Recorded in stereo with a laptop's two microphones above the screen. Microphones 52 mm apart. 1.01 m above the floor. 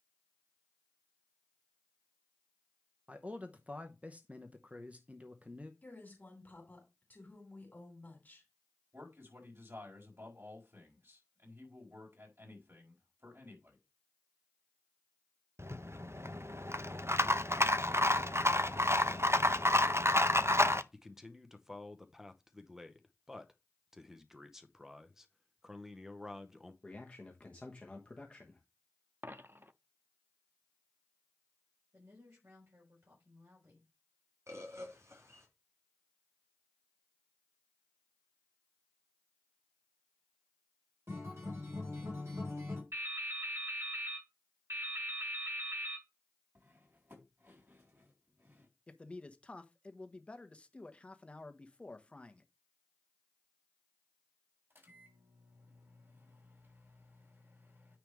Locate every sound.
3.1 s a man speaking: 30° right (ahead or behind), 0.8 m
5.8 s a woman speaking: 35° left (ahead or behind), 3 m
8.9 s a man speaking: 55° right (ahead or behind), 5 m
15.6 s a rattle: 60° right (ahead or behind), 0.5 m
20.9 s a man speaking: 10° right (ahead or behind), 0.8 m
26.8 s a man speaking: 20° left (ahead or behind), 1.1 m
29.2 s a dropped coin: 45° right (ahead or behind), 0.5 m
31.9 s a woman speaking: 65° right (ahead or behind), 4.5 m
34.5 s a bird: 75° right (ahead or behind), 2.5 m
41.1 s a guitar: 60° right (ahead or behind), 4 m
42.9 s dripping: 55° right (ahead or behind), 6 m
46.5 s cutlery clinking: 50° right (ahead or behind), 4 m
48.9 s a man speaking: 25° left (ahead or behind), 1.1 m
54.7 s a microwave: 50° right (ahead or behind), 6 m